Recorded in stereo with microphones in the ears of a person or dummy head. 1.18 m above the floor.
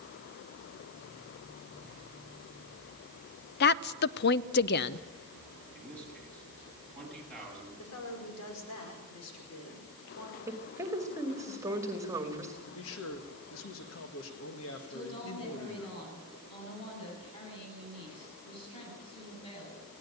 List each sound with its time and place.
3.6 s a woman speaking: 50° left (ahead or behind), 0.6 m
5.7 s a man speaking: 5° left (ahead or behind), 8.5 m
7.8 s a woman speaking: 85° left, 4.5 m
10.5 s a woman speaking: 10° right (ahead or behind), 2.0 m
12.7 s a man speaking: 65° left (ahead or behind), 2 m
14.9 s a woman speaking: 30° left (ahead or behind), 10 m